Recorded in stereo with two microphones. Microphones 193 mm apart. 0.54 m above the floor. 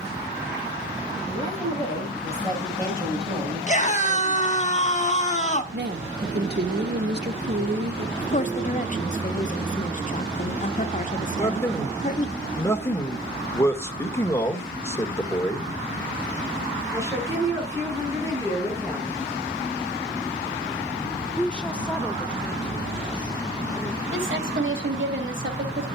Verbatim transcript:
Then, to continue with Mister Cooley, of course the directions for losing too much chocolate on her part of the story. Nothing, nothing worth speaking of, said the boy. I shall give you a few hundred a year at once. We shall settle the time. This explanation given is subject to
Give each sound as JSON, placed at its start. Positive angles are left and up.
{"t": 1.3, "sound": "a woman speaking", "side_deg": -25, "distance_m": 8.0}
{"t": 3.7, "sound": "a scream", "side_deg": 35, "distance_m": 1.4}
{"t": 5.7, "sound": "a woman speaking", "side_deg": -55, "distance_m": 1.3}
{"t": 8.2, "sound": "a woman speaking", "side_deg": 40, "distance_m": 0.9}
{"t": 11.4, "sound": "a man speaking", "side_deg": 15, "distance_m": 1.6}
{"t": 16.9, "sound": "a woman speaking", "side_deg": -15, "distance_m": 7.0}
{"t": 21.4, "sound": "a woman speaking", "side_deg": 5, "distance_m": 0.9}
{"t": 24.1, "sound": "a woman speaking", "side_deg": -70, "distance_m": 2.5}